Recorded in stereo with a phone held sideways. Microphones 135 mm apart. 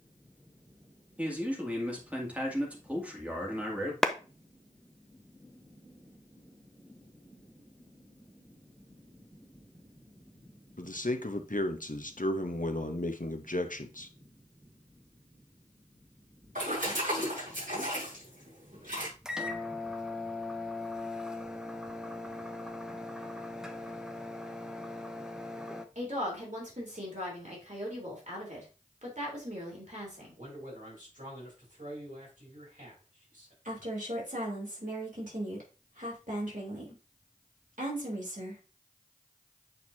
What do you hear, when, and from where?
1.2 s a man speaking: 10° right (ahead or behind), 2 m
4.0 s a clap: 5° left (ahead or behind), 0.6 m
10.8 s a man speaking: 75° left (ahead or behind), 0.8 m
16.6 s a splash: 85° right, 5 m
19.2 s a microwave: 5° right (ahead or behind), 0.7 m
25.9 s a woman speaking: 60° right (ahead or behind), 3 m
30.4 s a man speaking: 80° right, 4.5 m
33.6 s a woman speaking: 75° right (ahead or behind), 3.5 m